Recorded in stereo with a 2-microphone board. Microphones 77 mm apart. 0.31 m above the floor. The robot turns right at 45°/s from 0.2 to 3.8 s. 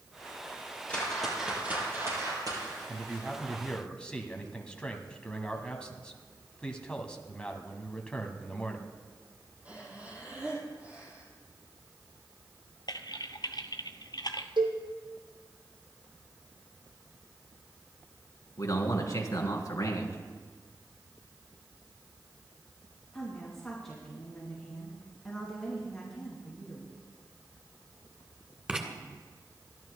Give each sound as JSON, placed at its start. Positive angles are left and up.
{"t": 0.9, "sound": "a whoosh", "azimuth_deg": 165, "distance_m": 6.0}
{"t": 2.9, "sound": "a man speaking", "azimuth_deg": -25, "distance_m": 2.0}
{"t": 9.7, "sound": "breathing", "side_deg": -20, "distance_m": 4.5}
{"t": 12.9, "sound": "typing on a keyboard", "side_deg": 65, "distance_m": 1.0}
{"t": 14.6, "sound": "a cowbell", "side_deg": -85, "distance_m": 2.5}
{"t": 18.6, "sound": "a man speaking", "side_deg": 45, "distance_m": 3.5}
{"t": 23.1, "sound": "a woman speaking", "side_deg": 5, "distance_m": 4.0}
{"t": 28.7, "sound": "writing", "side_deg": -15, "distance_m": 2.0}